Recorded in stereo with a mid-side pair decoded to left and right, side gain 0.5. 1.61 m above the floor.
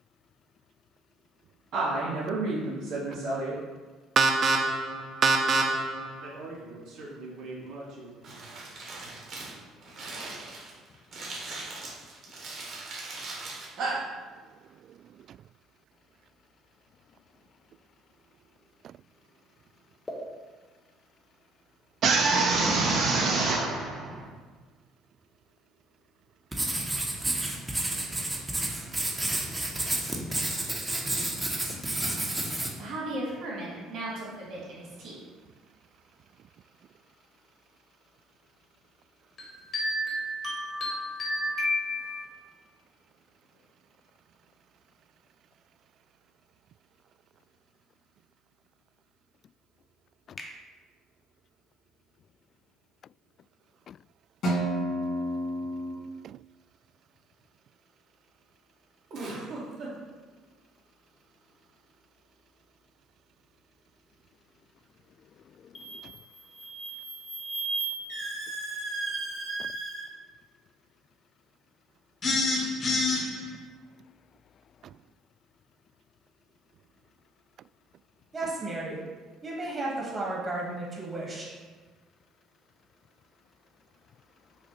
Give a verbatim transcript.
I never read them, said Miss Elliot. That argument certainly weighed much in them. Ah! Yes, Mary, you may have the flower garden if you wish.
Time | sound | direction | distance
1.7 | a woman speaking | 60° right | 1.9 m
4.2 | an alarm | 45° right | 0.5 m
6.2 | a man speaking | 70° right | 1.1 m
8.2 | crumpling | 55° right | 1.2 m
13.8 | a shout | 55° right | 1.8 m
20.1 | a pop | 20° left | 0.6 m
22.0 | a scream | 60° right | 0.5 m
26.5 | writing | 10° right | 0.6 m
32.8 | a woman speaking | 65° right | 2.0 m
39.4 | a chime | 45° left | 1.0 m
50.4 | a finger snap | 30° left | 0.6 m
54.4 | a guitar | 65° left | 1.7 m
59.1 | a giggle | 60° right | 0.9 m
65.8 | an explosion | 40° left | 1.0 m
68.1 | a squeak | 60° right | 1.8 m
72.2 | a phone buzzing | 45° left | 0.9 m
78.3 | a woman speaking | 25° right | 1.0 m